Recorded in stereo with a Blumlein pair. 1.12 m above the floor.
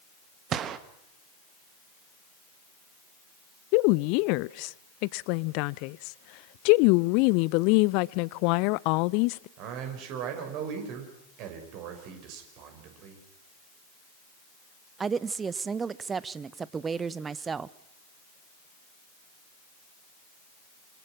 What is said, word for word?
Two years? Exclaimed Dantes. Do you really believe I can acquire all these things? I'm sure I don't know either, added Dorothy despondently. I didn't see a single exception except the waiters and myself.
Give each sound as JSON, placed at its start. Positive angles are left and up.
{"t": 0.5, "sound": "a gunshot", "azimuth_deg": -30, "distance_m": 1.4}
{"t": 3.7, "sound": "a woman speaking", "azimuth_deg": 45, "distance_m": 0.6}
{"t": 9.6, "sound": "a man speaking", "azimuth_deg": -40, "distance_m": 6.0}
{"t": 15.0, "sound": "a woman speaking", "azimuth_deg": -20, "distance_m": 0.7}